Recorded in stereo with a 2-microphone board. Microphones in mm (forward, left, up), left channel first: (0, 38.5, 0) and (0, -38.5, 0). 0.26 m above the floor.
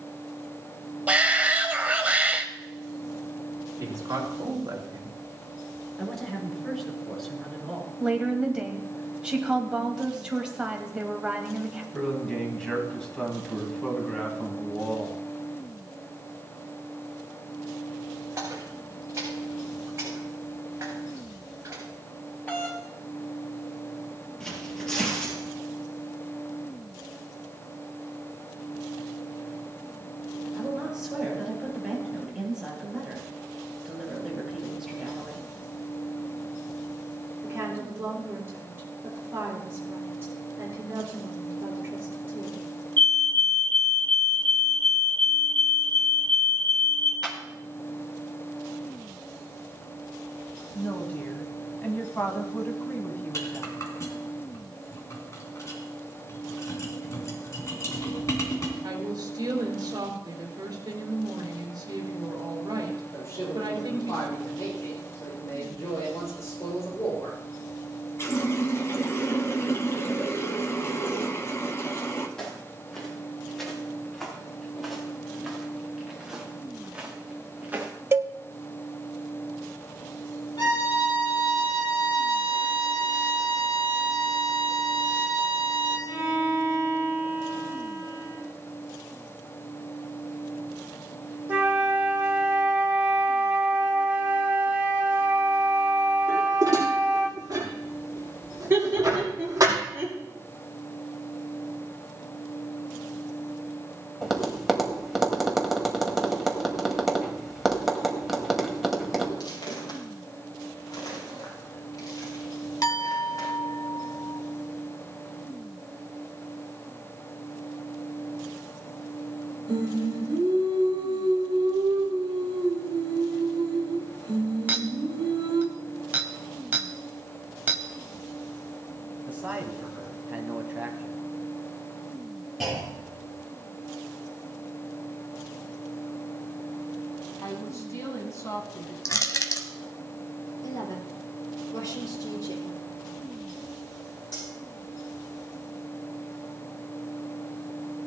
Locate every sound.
1.1 s a shout: 20° right (ahead or behind), 1.0 m
3.8 s a man speaking: 45° right (ahead or behind), 3.5 m
6.0 s a woman speaking: 5° left (ahead or behind), 4 m
8.0 s a woman speaking: 10° right (ahead or behind), 1.2 m
11.9 s a man speaking: 10° left (ahead or behind), 1.9 m
18.4 s a splash: 40° right (ahead or behind), 6 m
22.5 s a doorbell: 25° left (ahead or behind), 2.5 m
24.4 s tearing paper: 10° left (ahead or behind), 4.5 m
30.5 s a woman speaking: 10° right (ahead or behind), 7 m
37.4 s a woman speaking: 30° right (ahead or behind), 5 m
43.0 s a fire alarm: 30° left (ahead or behind), 2.5 m
47.2 s a clap: 5° left (ahead or behind), 2.0 m
50.8 s a woman speaking: 25° left (ahead or behind), 2.0 m
53.3 s a rattle: 40° left (ahead or behind), 3 m
58.8 s a woman speaking: 55° right (ahead or behind), 4 m
63.1 s a man speaking: 40° left (ahead or behind), 7 m
68.2 s a running tap: 35° left (ahead or behind), 1.2 m
72.4 s footsteps: 10° left (ahead or behind), 5.5 m; by 77.9 s 25° right (ahead or behind), 3.5 m
78.1 s a cowbell: 35° right (ahead or behind), 0.6 m
80.6 s a violin: 60° left (ahead or behind), 3 m
86.1 s a violin: 70° left (ahead or behind), 6 m
91.5 s a flute: 25° right (ahead or behind), 1.4 m
96.3 s dishes clattering: 40° right (ahead or behind), 7.5 m
98.7 s laughter: 30° right (ahead or behind), 4.5 m
104.2 s tapping: centre (ahead or behind), 1.7 m
109.4 s footsteps: 60° left (ahead or behind), 6 m; by 113.5 s 45° left (ahead or behind), 8.5 m
112.8 s a clink: 45° left (ahead or behind), 1.0 m
119.7 s singing: 70° right (ahead or behind), 2 m
124.7 s a clink: 20° right (ahead or behind), 1.0 m
129.3 s a man speaking: 20° right (ahead or behind), 1.4 m
132.6 s a clunk: 5° right (ahead or behind), 7 m
137.4 s a woman speaking: 40° left (ahead or behind), 1.8 m
139.1 s crushing: 45° left (ahead or behind), 1.0 m
140.6 s a woman speaking: 50° left (ahead or behind), 4.5 m
144.3 s cutlery clinking: 65° left (ahead or behind), 7.5 m